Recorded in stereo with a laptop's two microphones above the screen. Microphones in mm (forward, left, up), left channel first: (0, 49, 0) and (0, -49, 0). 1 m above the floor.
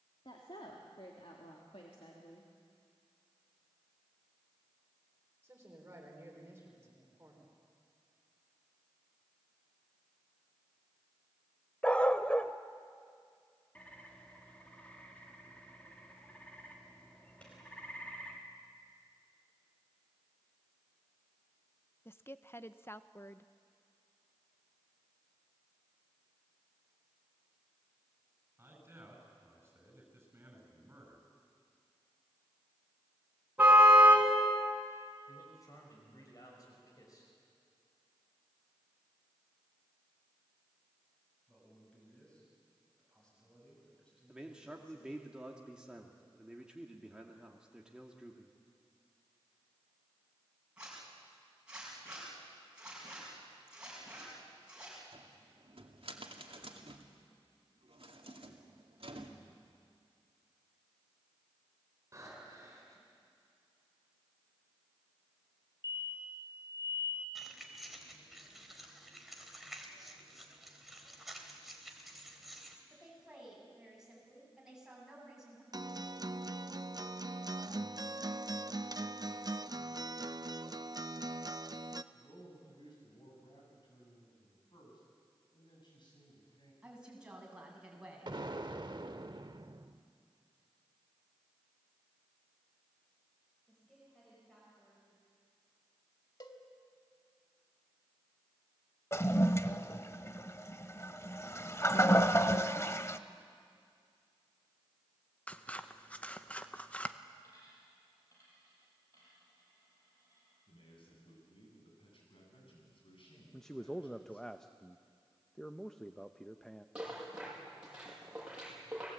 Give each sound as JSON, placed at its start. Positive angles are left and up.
{"t": 0.2, "sound": "a woman speaking", "side_deg": 60, "distance_m": 2.5}
{"t": 5.4, "sound": "a man speaking", "side_deg": -25, "distance_m": 4.0}
{"t": 11.8, "sound": "a dog barking", "side_deg": 10, "distance_m": 1.1}
{"t": 13.8, "sound": "a bird", "side_deg": 15, "distance_m": 2.0}
{"t": 17.4, "sound": "a clap", "side_deg": 15, "distance_m": 5.0}
{"t": 22.1, "sound": "a woman speaking", "side_deg": 25, "distance_m": 0.8}
{"t": 28.6, "sound": "a man speaking", "side_deg": -25, "distance_m": 8.0}
{"t": 33.6, "sound": "a car horn", "side_deg": -15, "distance_m": 6.0}
{"t": 35.3, "sound": "a man speaking", "side_deg": 40, "distance_m": 5.5}
{"t": 41.5, "sound": "a man speaking", "side_deg": 10, "distance_m": 8.0}
{"t": 44.3, "sound": "a man speaking", "side_deg": -10, "distance_m": 2.0}
{"t": 50.8, "sound": "a zipper", "side_deg": -10, "distance_m": 6.0}
{"t": 55.1, "sound": "a cupboard door", "side_deg": -70, "distance_m": 2.0}
{"t": 62.1, "sound": "breathing", "side_deg": -30, "distance_m": 5.0}
{"t": 65.8, "sound": "an explosion", "side_deg": 50, "distance_m": 1.5}
{"t": 67.3, "sound": "keys jangling", "side_deg": 0, "distance_m": 3.5}
{"t": 72.9, "sound": "a woman speaking", "side_deg": -5, "distance_m": 9.5}
{"t": 75.7, "sound": "a guitar", "side_deg": -40, "distance_m": 0.5}
{"t": 82.1, "sound": "a man speaking", "side_deg": 50, "distance_m": 9.0}
{"t": 86.8, "sound": "a woman speaking", "side_deg": -10, "distance_m": 7.5}
{"t": 88.3, "sound": "an explosion", "side_deg": -50, "distance_m": 0.9}
{"t": 93.7, "sound": "a woman speaking", "side_deg": 5, "distance_m": 5.5}
{"t": 96.4, "sound": "a cowbell", "side_deg": 45, "distance_m": 1.4}
{"t": 99.1, "sound": "a toilet flushing", "side_deg": 30, "distance_m": 0.9}
{"t": 105.5, "sound": "scissors", "side_deg": 15, "distance_m": 0.7}
{"t": 107.4, "sound": "a dropped coin", "side_deg": 35, "distance_m": 7.5}
{"t": 110.7, "sound": "a man speaking", "side_deg": 65, "distance_m": 8.5}
{"t": 113.5, "sound": "a man speaking", "side_deg": 5, "distance_m": 0.5}
{"t": 117.0, "sound": "a rattle", "side_deg": -10, "distance_m": 9.0}